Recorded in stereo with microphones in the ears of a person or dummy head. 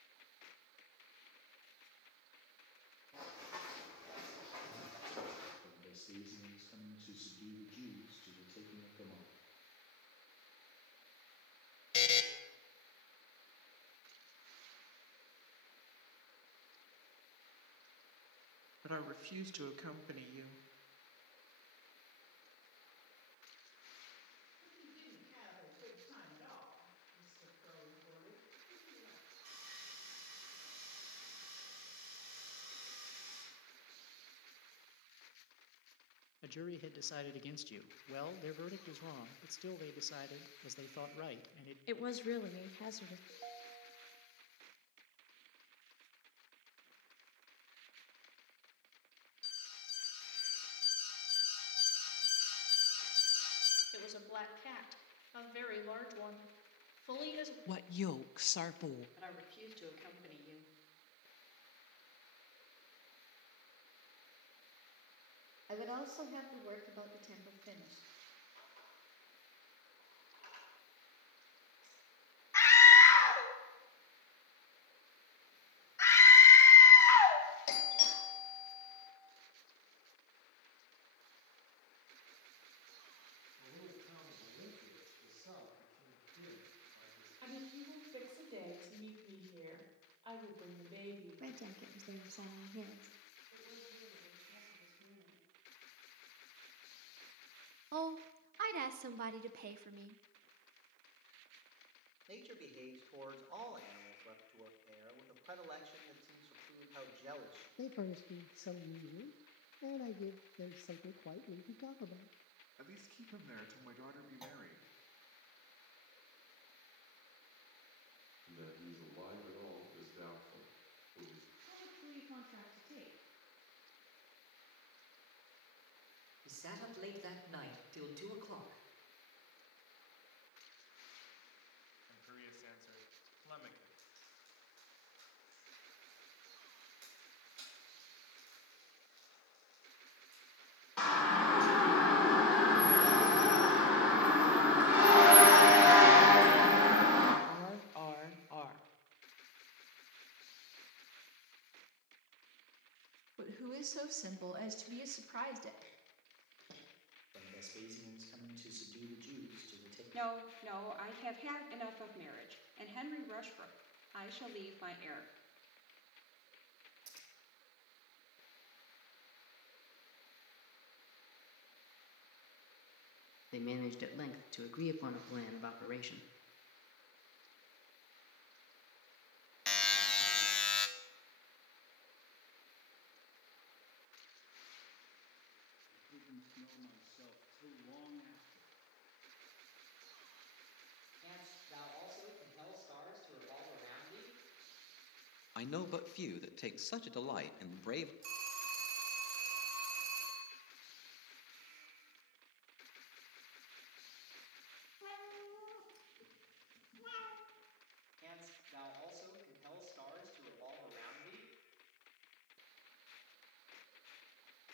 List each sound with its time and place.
3.1 s running footsteps: 20° right (ahead or behind), 7.5 m; by 5.5 s 30° right (ahead or behind), 8.5 m
5.6 s a man speaking: 5° left (ahead or behind), 3 m
11.9 s a buzzer: 30° left (ahead or behind), 1.5 m
18.8 s a woman speaking: 85° right, 1.5 m
24.6 s a woman speaking: 15° right (ahead or behind), 6 m
29.4 s sawing: 45° right (ahead or behind), 3.5 m
36.4 s a man speaking: 55° left (ahead or behind), 0.9 m
41.9 s a woman speaking: 55° left (ahead or behind), 1.1 m
43.3 s a ringtone: 35° right (ahead or behind), 1.8 m
49.4 s an alarm: 30° left (ahead or behind), 2.5 m
53.9 s a woman speaking: 55° left (ahead or behind), 3 m
57.7 s a woman speaking: 55° left (ahead or behind), 0.5 m
59.2 s a woman speaking: 5° right (ahead or behind), 3.5 m
65.7 s a woman speaking: 40° right (ahead or behind), 2 m
68.5 s a running tap: 50° right (ahead or behind), 8.5 m
72.5 s a scream: 10° left (ahead or behind), 1.8 m
77.7 s a doorbell: 60° left (ahead or behind), 4 m
83.6 s a man speaking: 80° right, 7 m
87.4 s a woman speaking: 30° right (ahead or behind), 4.5 m
91.4 s a woman speaking: 45° right (ahead or behind), 1.6 m
93.5 s a woman speaking: 85° right, 7 m
97.9 s a woman speaking: 45° right (ahead or behind), 0.7 m
102.3 s a man speaking: 30° right (ahead or behind), 2 m
107.8 s a man speaking: 70° left (ahead or behind), 0.7 m
112.8 s a man speaking: 60° right (ahead or behind), 2.5 m
114.4 s a clunk: 5° right (ahead or behind), 1.1 m
118.5 s a man speaking: 35° right (ahead or behind), 6.5 m
121.7 s a woman speaking: 45° right (ahead or behind), 2.5 m
126.5 s a man speaking: 75° right (ahead or behind), 3 m
132.1 s a man speaking: 70° left (ahead or behind), 2 m
134.0 s frying: 75° right (ahead or behind), 8.5 m
141.0 s a siren: centre (ahead or behind), 6.5 m; by 147.3 s 25° right (ahead or behind), 3.5 m
147.4 s a woman speaking: 15° left (ahead or behind), 1.4 m
153.4 s a woman speaking: 60° right (ahead or behind), 1.3 m
155.8 s footsteps: 65° right (ahead or behind), 4.5 m
157.3 s a man speaking: 40° right (ahead or behind), 3 m
160.1 s a woman speaking: 30° right (ahead or behind), 1.8 m
167.1 s scissors: 70° right (ahead or behind), 3 m
173.5 s a man speaking: 60° left (ahead or behind), 1.2 m
179.7 s a buzzer: 5° left (ahead or behind), 0.9 m
185.9 s a man speaking: 35° left (ahead or behind), 2 m
191.2 s a man speaking: 30° right (ahead or behind), 4.5 m
195.6 s a man speaking: 55° left (ahead or behind), 1.0 m
198.2 s a phone ringing: 75° right (ahead or behind), 5.5 m
205.0 s a cat meowing: 25° left (ahead or behind), 3.5 m
208.2 s a man speaking: 45° right (ahead or behind), 3.5 m